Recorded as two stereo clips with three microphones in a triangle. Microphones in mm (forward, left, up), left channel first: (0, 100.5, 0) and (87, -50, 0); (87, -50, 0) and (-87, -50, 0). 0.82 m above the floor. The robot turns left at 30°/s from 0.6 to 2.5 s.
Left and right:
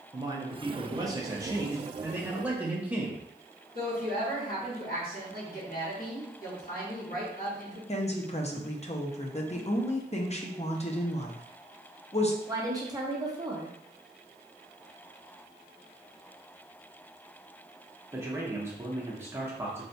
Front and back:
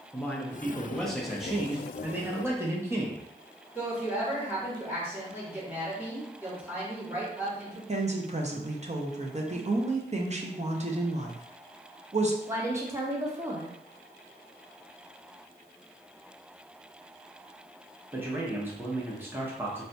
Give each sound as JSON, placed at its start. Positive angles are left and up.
{"t": 0.1, "sound": "a man speaking", "azimuth_deg": -70, "distance_m": 0.7}
{"t": 3.8, "sound": "a woman speaking", "azimuth_deg": 100, "distance_m": 1.5}
{"t": 7.9, "sound": "a woman speaking", "azimuth_deg": 150, "distance_m": 0.5}
{"t": 12.5, "sound": "a woman speaking", "azimuth_deg": -115, "distance_m": 0.8}
{"t": 18.1, "sound": "a man speaking", "azimuth_deg": -115, "distance_m": 0.9}